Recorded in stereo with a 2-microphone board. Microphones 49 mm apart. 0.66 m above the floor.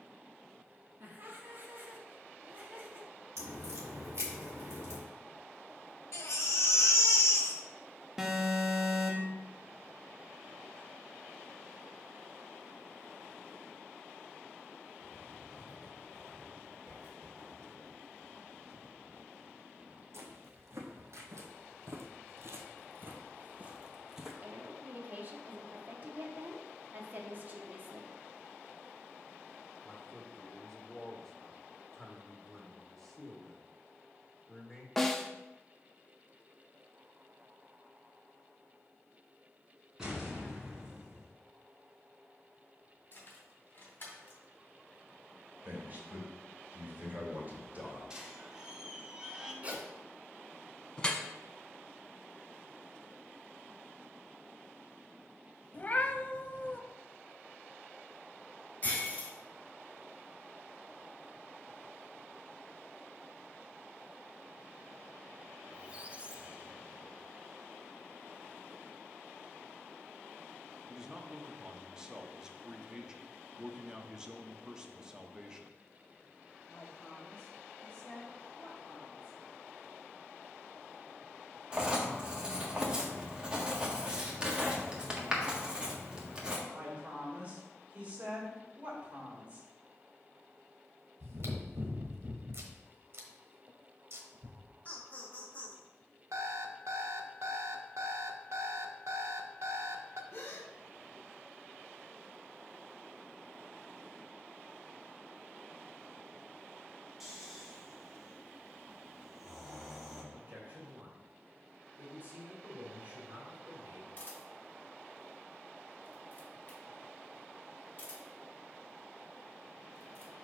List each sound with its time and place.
1.0 s laughter: 45° right (ahead or behind), 1.4 m
3.4 s a crack: 70° right (ahead or behind), 2 m
6.1 s a baby crying: 75° left (ahead or behind), 1.0 m
8.2 s an alarm: 10° right (ahead or behind), 0.9 m
15.0 s writing: 20° right (ahead or behind), 3 m
20.1 s footsteps: 65° right (ahead or behind), 2 m; by 24.3 s 5° right (ahead or behind), 1.2 m
24.4 s a woman speaking: 40° right (ahead or behind), 1.1 m
29.8 s a man speaking: 5° left (ahead or behind), 1.5 m
35.0 s a snare drum: 5° left (ahead or behind), 0.6 m
40.0 s an explosion: 15° right (ahead or behind), 2.5 m
43.1 s keys jangling: 45° left (ahead or behind), 2.5 m
45.6 s a man speaking: 35° right (ahead or behind), 3 m
48.1 s a squeak: 15° right (ahead or behind), 1.1 m
49.6 s a zipper: 30° right (ahead or behind), 1.3 m
51.0 s dripping: 20° left (ahead or behind), 0.9 m
55.7 s a cat meowing: 35° left (ahead or behind), 0.6 m
58.8 s breaking glass: 30° left (ahead or behind), 3 m
65.7 s a squeak: 30° right (ahead or behind), 0.5 m
70.9 s a man speaking: 15° right (ahead or behind), 0.8 m
76.7 s a woman speaking: 30° left (ahead or behind), 1.2 m
81.7 s writing: 20° right (ahead or behind), 1.4 m
86.7 s a woman speaking: 30° right (ahead or behind), 3 m
91.2 s chewing: 60° right (ahead or behind), 1.1 m
94.8 s laughter: 30° left (ahead or behind), 1.3 m
96.3 s an alarm clock: 75° right (ahead or behind), 0.6 m
100.3 s a gasp: 50° left (ahead or behind), 1.4 m
107.2 s snoring: 5° right (ahead or behind), 1.4 m
110.3 s a man speaking: 40° right (ahead or behind), 2.5 m
114.2 s a camera shutter: 40° left (ahead or behind), 1.7 m